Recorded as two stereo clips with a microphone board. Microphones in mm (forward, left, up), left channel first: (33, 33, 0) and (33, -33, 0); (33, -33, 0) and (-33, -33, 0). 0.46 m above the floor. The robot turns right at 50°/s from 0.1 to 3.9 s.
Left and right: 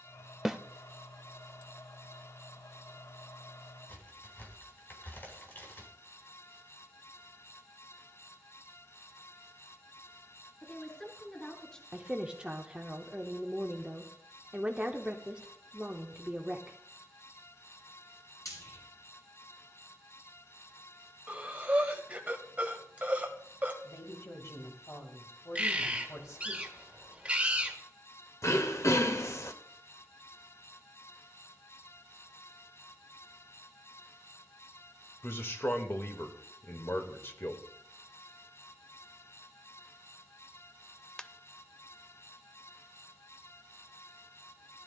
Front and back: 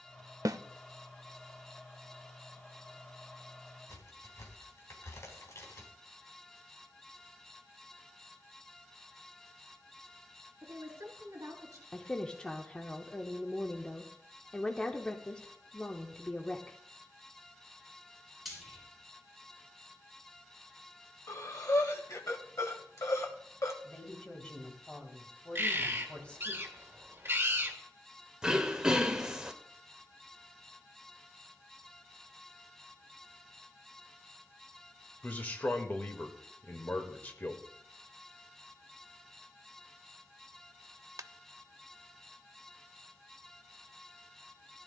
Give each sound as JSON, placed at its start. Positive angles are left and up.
{"t": 0.5, "sound": "a snare drum", "azimuth_deg": -175, "distance_m": 0.6}
{"t": 3.9, "sound": "a crack", "azimuth_deg": 35, "distance_m": 4.0}
{"t": 10.6, "sound": "a woman speaking", "azimuth_deg": 160, "distance_m": 2.5}
{"t": 11.9, "sound": "a woman speaking", "azimuth_deg": -50, "distance_m": 1.0}
{"t": 18.4, "sound": "frying", "azimuth_deg": 95, "distance_m": 5.5}
{"t": 21.3, "sound": "breathing", "azimuth_deg": -25, "distance_m": 1.6}
{"t": 23.8, "sound": "a woman speaking", "azimuth_deg": 70, "distance_m": 2.5}
{"t": 25.6, "sound": "a bird", "azimuth_deg": -150, "distance_m": 1.6}
{"t": 28.4, "sound": "throat clearing", "azimuth_deg": 105, "distance_m": 0.9}
{"t": 35.2, "sound": "a man speaking", "azimuth_deg": 55, "distance_m": 1.6}
{"t": 41.2, "sound": "a ringtone", "azimuth_deg": 165, "distance_m": 0.5}